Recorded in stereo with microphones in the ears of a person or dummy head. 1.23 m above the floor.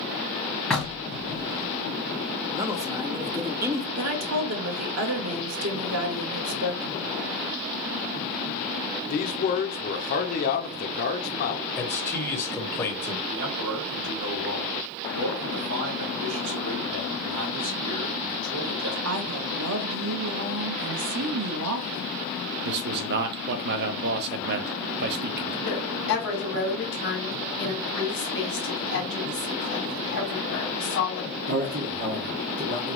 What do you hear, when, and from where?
0.7 s knocking: 5° left (ahead or behind), 1.3 m
2.5 s a man speaking: 20° right (ahead or behind), 0.8 m
4.0 s a woman speaking: 70° right (ahead or behind), 1.2 m
9.1 s a man speaking: 45° left (ahead or behind), 0.8 m
11.8 s a man speaking: 15° left (ahead or behind), 1.4 m
13.3 s a man speaking: 65° right (ahead or behind), 2.5 m
19.1 s a woman speaking: 85° right, 0.9 m
22.6 s a man speaking: 60° right (ahead or behind), 0.5 m
25.6 s a woman speaking: 60° left (ahead or behind), 1.6 m
31.5 s a man speaking: 60° right (ahead or behind), 2.5 m